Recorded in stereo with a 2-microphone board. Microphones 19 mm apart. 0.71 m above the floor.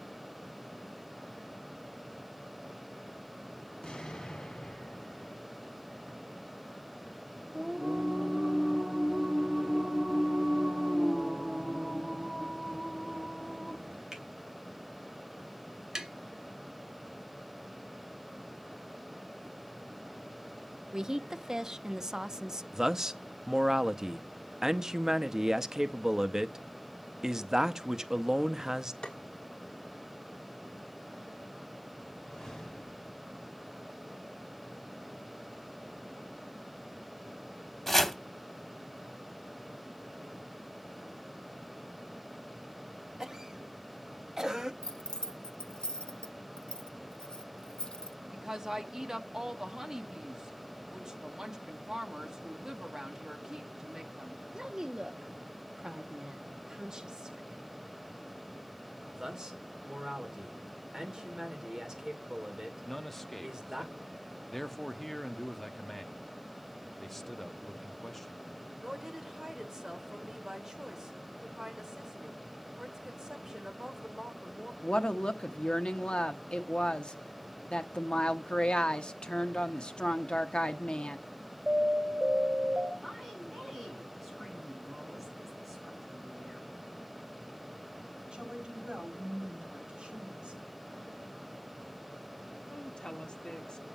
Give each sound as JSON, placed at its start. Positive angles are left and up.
{"t": 3.8, "sound": "an explosion", "side_deg": 55, "distance_m": 2.0}
{"t": 7.5, "sound": "singing", "side_deg": 0, "distance_m": 5.5}
{"t": 14.1, "sound": "a finger snap", "side_deg": -25, "distance_m": 3.5}
{"t": 15.9, "sound": "tapping", "side_deg": -25, "distance_m": 1.9}
{"t": 20.9, "sound": "a woman speaking", "side_deg": -35, "distance_m": 0.5}
{"t": 22.7, "sound": "a man speaking", "side_deg": -30, "distance_m": 0.7}
{"t": 29.0, "sound": "tapping", "side_deg": 55, "distance_m": 1.9}
{"t": 32.1, "sound": "a whoosh", "side_deg": 35, "distance_m": 3.5}
{"t": 37.9, "sound": "chopping", "side_deg": 15, "distance_m": 1.0}
{"t": 43.2, "sound": "a cough", "side_deg": -35, "distance_m": 0.8}
{"t": 44.8, "sound": "keys jangling", "side_deg": 55, "distance_m": 0.8}
{"t": 48.3, "sound": "a woman speaking", "side_deg": -30, "distance_m": 1.4}
{"t": 54.5, "sound": "a woman speaking", "side_deg": -40, "distance_m": 0.7}
{"t": 59.1, "sound": "a man speaking", "side_deg": -35, "distance_m": 2.5}
{"t": 62.9, "sound": "a man speaking", "side_deg": 10, "distance_m": 0.8}
{"t": 68.8, "sound": "a woman speaking", "side_deg": -25, "distance_m": 2.5}
{"t": 74.8, "sound": "a woman speaking", "side_deg": 55, "distance_m": 1.0}
{"t": 81.7, "sound": "an alarm", "side_deg": -75, "distance_m": 2.0}
{"t": 83.0, "sound": "a woman speaking", "side_deg": -5, "distance_m": 7.0}
{"t": 88.3, "sound": "a woman speaking", "side_deg": -50, "distance_m": 5.0}
{"t": 92.7, "sound": "a woman speaking", "side_deg": 50, "distance_m": 1.5}